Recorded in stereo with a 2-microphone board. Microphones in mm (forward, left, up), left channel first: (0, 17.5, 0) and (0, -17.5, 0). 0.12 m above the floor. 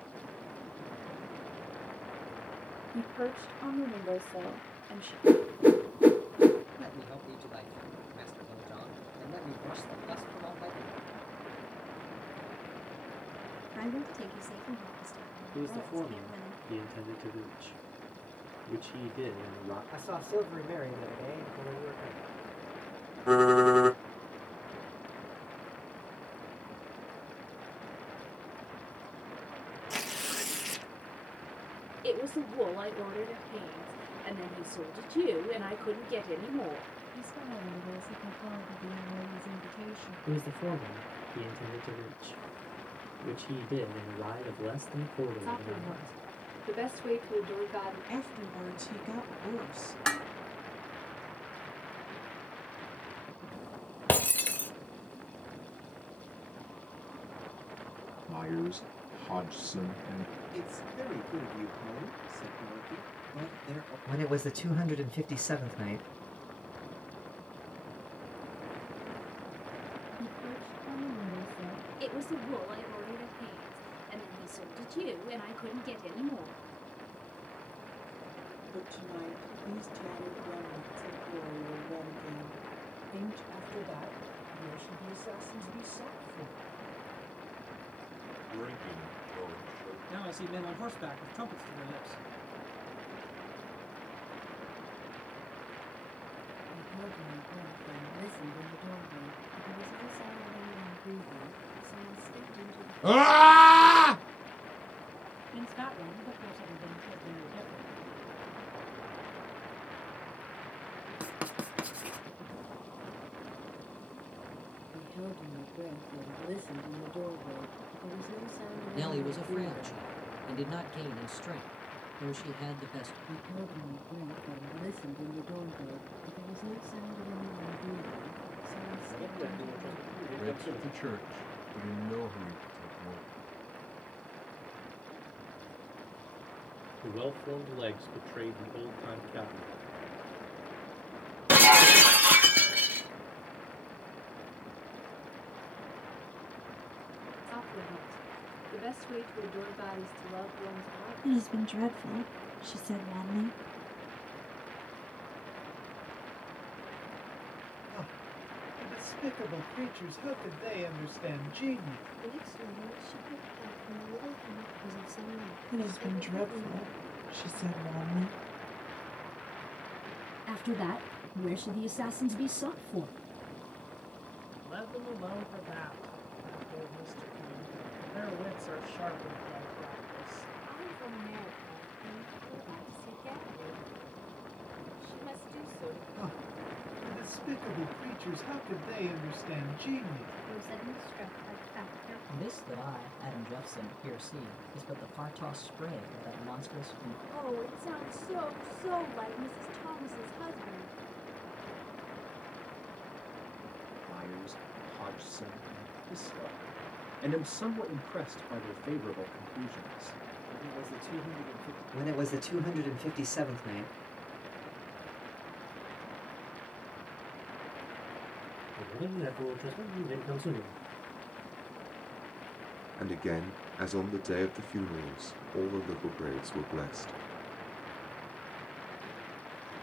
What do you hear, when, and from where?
2.9 s a woman speaking: 55° right (ahead or behind), 2 m
5.2 s a whoosh: 55° right (ahead or behind), 0.7 m
6.8 s a man speaking: 45° right (ahead or behind), 1.9 m
13.8 s a woman speaking: 15° left (ahead or behind), 1.6 m
15.5 s a man speaking: 45° right (ahead or behind), 2.5 m
19.9 s a man speaking: 50° right (ahead or behind), 2.5 m
23.3 s typing on a keyboard: 20° right (ahead or behind), 1.4 m
29.9 s tearing paper: 5° right (ahead or behind), 0.7 m
32.0 s a woman speaking: 40° right (ahead or behind), 2.5 m
37.1 s a woman speaking: 35° right (ahead or behind), 2 m
40.3 s a man speaking: 55° right (ahead or behind), 2 m
45.4 s a woman speaking: 50° right (ahead or behind), 2.5 m
48.1 s a woman speaking: 20° left (ahead or behind), 1.5 m
50.1 s dishes clattering: 15° left (ahead or behind), 0.8 m
54.1 s breaking glass: 70° left (ahead or behind), 0.6 m
58.3 s a man speaking: 35° right (ahead or behind), 2 m
60.5 s a man speaking: 10° right (ahead or behind), 1.4 m
64.1 s a man speaking: 35° left (ahead or behind), 1.4 m
70.2 s a woman speaking: 35° right (ahead or behind), 2 m
72.0 s a woman speaking: 5° right (ahead or behind), 1.5 m
78.7 s a woman speaking: 55° right (ahead or behind), 3 m
83.5 s a woman speaking: 55° right (ahead or behind), 2.5 m
88.5 s a man speaking: 5° right (ahead or behind), 1.5 m
90.1 s a man speaking: 25° right (ahead or behind), 1.5 m
96.7 s a woman speaking: 60° right (ahead or behind), 2.5 m
103.0 s a scream: 5° left (ahead or behind), 1.1 m
105.5 s a man speaking: 25° left (ahead or behind), 1.1 m
111.2 s writing: 50° right (ahead or behind), 0.7 m
114.9 s a woman speaking: 55° right (ahead or behind), 2.5 m
118.9 s a man speaking: 10° left (ahead or behind), 1.1 m
123.3 s a woman speaking: 40° right (ahead or behind), 2 m
129.0 s a man speaking: 55° right (ahead or behind), 2 m
130.4 s a man speaking: 5° left (ahead or behind), 1.2 m
137.0 s a man speaking: 35° right (ahead or behind), 1.3 m
141.5 s breaking glass: 85° right, 0.8 m
147.5 s a woman speaking: 20° left (ahead or behind), 1.7 m
151.2 s a woman speaking: 20° right (ahead or behind), 1.2 m
157.9 s a man speaking: 55° right (ahead or behind), 3 m
162.2 s a woman speaking: 20° right (ahead or behind), 1.1 m
165.7 s a woman speaking: 50° right (ahead or behind), 2 m
170.5 s a woman speaking: 35° right (ahead or behind), 2 m
174.6 s a woman speaking: 5° right (ahead or behind), 1.1 m
180.7 s a woman speaking: 60° right (ahead or behind), 3 m
186.2 s a man speaking: 60° right (ahead or behind), 2.5 m
190.5 s a woman speaking: 45° right (ahead or behind), 2 m
192.3 s a man speaking: 25° right (ahead or behind), 2 m
197.3 s a woman speaking: 20° right (ahead or behind), 1.1 m
204.1 s a man speaking: 30° right (ahead or behind), 1.3 m
210.5 s a man speaking: 45° right (ahead or behind), 2 m
211.9 s a man speaking: 20° left (ahead or behind), 1.7 m
218.8 s a man speaking: 55° right (ahead or behind), 2 m
223.0 s a man speaking: 15° left (ahead or behind), 1.2 m